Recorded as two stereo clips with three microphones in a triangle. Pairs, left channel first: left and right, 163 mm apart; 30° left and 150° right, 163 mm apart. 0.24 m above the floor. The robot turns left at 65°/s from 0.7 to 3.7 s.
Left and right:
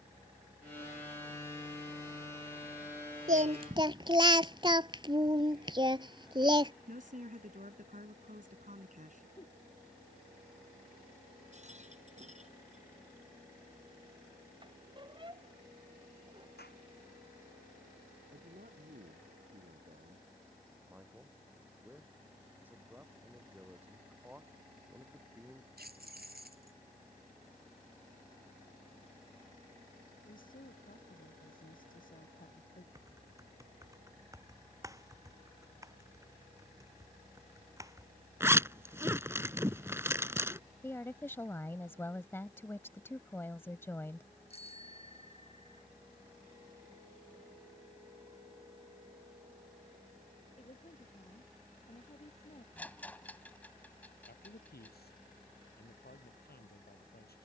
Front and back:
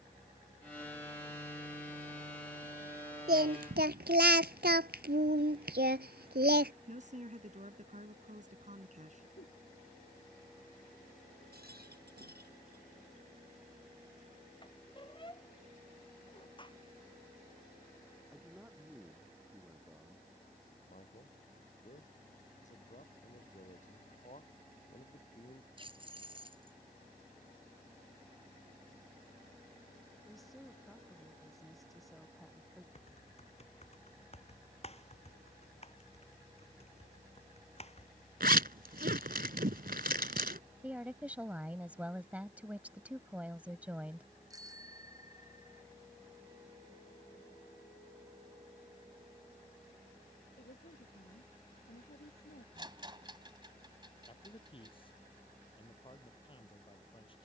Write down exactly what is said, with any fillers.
Santa Claus kapuntje ligt. No sooner had the door of the parlor closed upon Nikesh. I do not read, he went on. Michael, this is abrupt inability to talk one of the beings. We still have property business to sell, Captain. The artificial line as well as that to which the two coils are joined. It was wintertime, and a heavy snow. After the peace, when the party had ended by the French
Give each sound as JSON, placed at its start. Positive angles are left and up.
{"t": 3.3, "sound": "singing", "azimuth_deg": -125}
{"t": 6.9, "sound": "a woman speaking", "azimuth_deg": -115}
{"t": 9.4, "sound": "a giggle", "azimuth_deg": 30}
{"t": 11.5, "sound": "a rattle", "azimuth_deg": -135}
{"t": 14.6, "sound": "a squeak", "azimuth_deg": -30}
{"t": 16.6, "sound": "a gunshot", "azimuth_deg": 90}
{"t": 18.3, "sound": "a man speaking", "azimuth_deg": -70}
{"t": 20.9, "sound": "a man speaking", "azimuth_deg": -10}
{"t": 25.8, "sound": "keys jangling", "azimuth_deg": -95}
{"t": 30.2, "sound": "a woman speaking", "azimuth_deg": 120}
{"t": 33.0, "sound": "typing on a keyboard", "azimuth_deg": -20}
{"t": 38.4, "sound": "a zipper", "azimuth_deg": -165}
{"t": 40.8, "sound": "a woman speaking", "azimuth_deg": 140}
{"t": 44.5, "sound": "a bicycle bell", "azimuth_deg": 140}
{"t": 50.6, "sound": "a woman speaking", "azimuth_deg": 45}
{"t": 52.8, "sound": "a rattle", "azimuth_deg": 165}
{"t": 54.3, "sound": "a man speaking", "azimuth_deg": 85}